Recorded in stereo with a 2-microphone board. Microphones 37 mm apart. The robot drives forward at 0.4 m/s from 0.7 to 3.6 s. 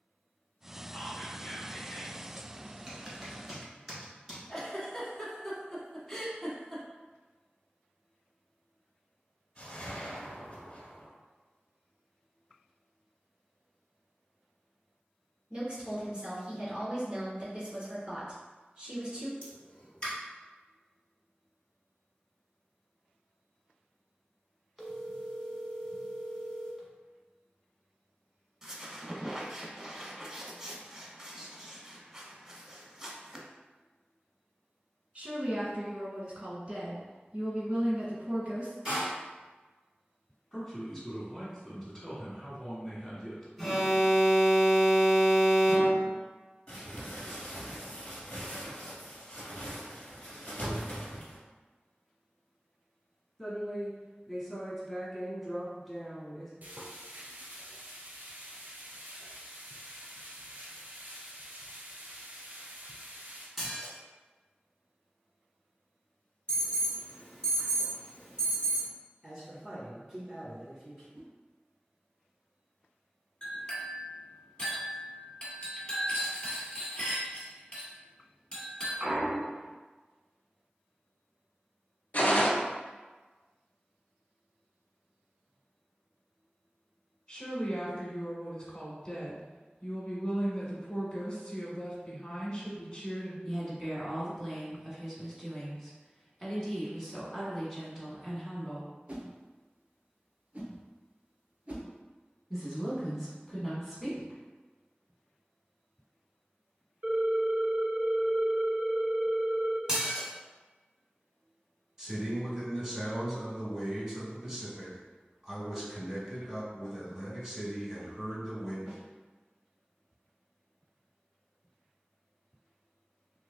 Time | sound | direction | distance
0.9 | whispering | 15° left (ahead or behind) | 2.0 m
2.9 | typing on a keyboard | 10° right (ahead or behind) | 1.0 m
4.5 | a giggle | 15° left (ahead or behind) | 0.9 m
9.6 | a whoosh | 45° left (ahead or behind) | 0.9 m
15.5 | a woman speaking | 25° right (ahead or behind) | 1.5 m
19.4 | a pop | 40° left (ahead or behind) | 1.4 m
24.8 | a phone ringing | 5° left (ahead or behind) | 1.1 m
28.6 | a squeak | 15° right (ahead or behind) | 0.7 m
35.1 | a woman speaking | 35° right (ahead or behind) | 1.4 m
38.9 | a door slam | 15° right (ahead or behind) | 2.0 m
40.5 | a man speaking | 10° left (ahead or behind) | 1.4 m
43.6 | an alarm | 10° left (ahead or behind) | 1.0 m
46.7 | crumpling | 40° left (ahead or behind) | 1.6 m
53.4 | a woman speaking | centre (ahead or behind) | 1.4 m
56.6 | frying | 50° right (ahead or behind) | 1.1 m
63.6 | dishes clattering | centre (ahead or behind) | 1.2 m
66.5 | an alarm | 35° left (ahead or behind) | 1.3 m
69.2 | a man speaking | 10° right (ahead or behind) | 1.7 m
71.2 | a whoosh | 65° right (ahead or behind) | 1.3 m
73.4 | a clink | 30° left (ahead or behind) | 1.4 m
79.0 | a clunk | 25° right (ahead or behind) | 0.9 m
82.1 | a gunshot | 50° left (ahead or behind) | 0.7 m
87.3 | a woman speaking | 35° left (ahead or behind) | 1.1 m
93.5 | a woman speaking | 10° left (ahead or behind) | 1.2 m
99.1 | a whoosh | 35° right (ahead or behind) | 0.9 m
102.5 | a woman speaking | 5° left (ahead or behind) | 1.1 m
107.0 | a ringtone | 40° right (ahead or behind) | 0.7 m
109.9 | dishes clattering | 15° right (ahead or behind) | 0.8 m
112.0 | a man speaking | 10° right (ahead or behind) | 1.4 m
118.9 | a snare drum | 20° right (ahead or behind) | 1.6 m